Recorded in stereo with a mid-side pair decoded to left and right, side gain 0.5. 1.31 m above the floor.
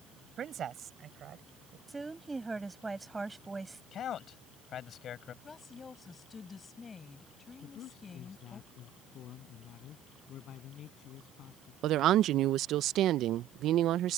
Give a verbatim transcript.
Princess, I cried. Soon he heard his wife's harsh voice. Count, cried the Scarecrow. Graciosa stood dismayed, turning the king. Mother Ingenue was still standing, leaning on her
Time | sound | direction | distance
0.4 | a man speaking | 50° right | ?
1.9 | a woman speaking | 15° right | ?
3.9 | a man speaking | 55° left | ?
5.4 | a woman speaking | 35° left | ?
7.6 | a man speaking | 65° left | ?
11.8 | a woman speaking | 65° right | ?